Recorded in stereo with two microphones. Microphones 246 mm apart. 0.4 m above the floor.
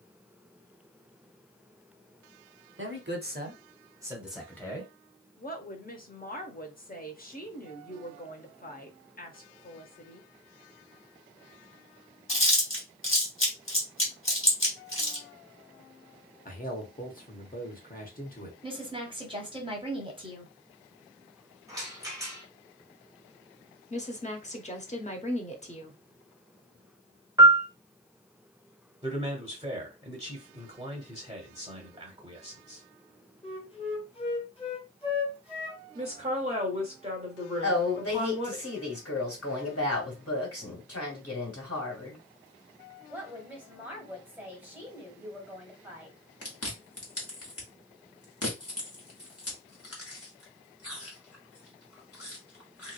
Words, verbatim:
Very good, sir, said the secretary. What would Miss Marwood say if she knew you were going to fight? Asked Felicity. A hail of bolts from the bows crashed into it. Missus Mack suggested my bringing it to you. Missus Mack suggested my bringing it to you. Their demand was fair, and the chief inclined his head in sign of acquiescence. Miss Carlyle whisked out of the room. Oh, they hate what? to see these girls going about with books and trying to get into Harvard. What would Miss Marwood say if she knew you were going to fight?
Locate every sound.
2.8 s a man speaking: 50° right (ahead or behind), 1.5 m; by 4.9 s 20° left (ahead or behind), 1.2 m
5.4 s a woman speaking: 35° left (ahead or behind), 0.9 m
12.3 s chewing: 50° left (ahead or behind), 2 m
16.4 s a man speaking: 35° left (ahead or behind), 1.2 m
18.6 s a woman speaking: 20° right (ahead or behind), 1.3 m
21.7 s a rattle: 15° right (ahead or behind), 2 m
23.9 s a woman speaking: 25° left (ahead or behind), 0.8 m
27.4 s a piano: 10° right (ahead or behind), 0.6 m
29.0 s a man speaking: 15° right (ahead or behind), 1.1 m
33.4 s a flute: 25° left (ahead or behind), 1.5 m
36.0 s a woman speaking: 25° right (ahead or behind), 1.3 m
37.6 s a woman speaking: 60° left (ahead or behind), 1.9 m
43.1 s a woman speaking: 5° right (ahead or behind), 1.8 m
46.4 s chewing: 60° left (ahead or behind), 1.5 m